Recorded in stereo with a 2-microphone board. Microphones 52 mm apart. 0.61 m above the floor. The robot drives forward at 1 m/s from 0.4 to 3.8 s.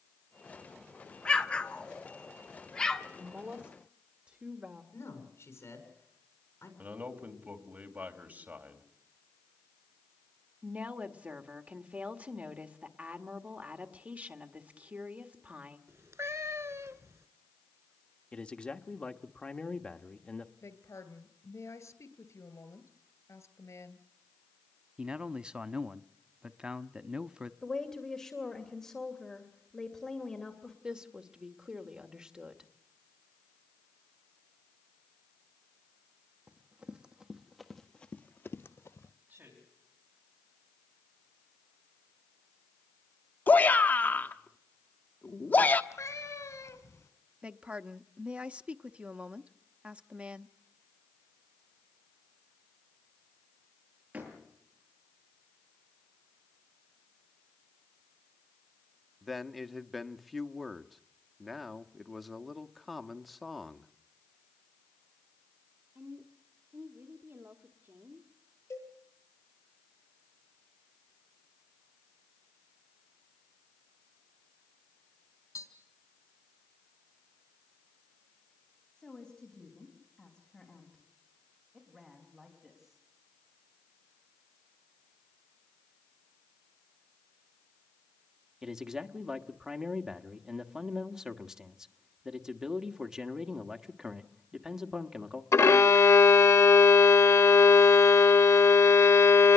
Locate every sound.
1.2 s an explosion: 20° left (ahead or behind), 1.2 m; by 3.1 s 15° left (ahead or behind), 1.9 m
3.2 s a woman speaking: 30° right (ahead or behind), 1.6 m; by 4.8 s 20° right (ahead or behind), 2 m
4.9 s a man speaking: 60° left (ahead or behind), 7.5 m
6.8 s a man speaking: 35° right (ahead or behind), 3.5 m
10.6 s a woman speaking: 30° right (ahead or behind), 1.9 m
15.9 s a cat meowing: 70° right (ahead or behind), 1.5 m
18.3 s a man speaking: 20° left (ahead or behind), 1.2 m
20.6 s a woman speaking: 75° left (ahead or behind), 3 m
25.0 s a man speaking: 20° right (ahead or behind), 0.8 m
27.6 s a woman speaking: 10° left (ahead or behind), 2.5 m
30.8 s a woman speaking: 15° right (ahead or behind), 2 m
36.5 s running footsteps: 25° right (ahead or behind), 2 m; by 39.1 s 65° left (ahead or behind), 1.3 m
39.3 s a man speaking: 40° right (ahead or behind), 5.5 m
43.5 s a shout: 35° left (ahead or behind), 1.1 m
45.9 s a cat meowing: 80° left, 2.0 m
47.4 s a woman speaking: 25° right (ahead or behind), 0.9 m
54.1 s a door slam: 30° right (ahead or behind), 9.5 m
59.2 s a man speaking: centre (ahead or behind), 0.8 m
66.0 s a woman speaking: 45° right (ahead or behind), 1.7 m
68.7 s a cowbell: 65° left (ahead or behind), 7.5 m
75.5 s tapping: 85° left, 4.5 m
79.0 s a woman speaking: 15° left (ahead or behind), 4.5 m
81.7 s a man speaking: 10° right (ahead or behind), 4.5 m
88.6 s a man speaking: 10° right (ahead or behind), 1.5 m
95.5 s a violin: 65° left (ahead or behind), 0.7 m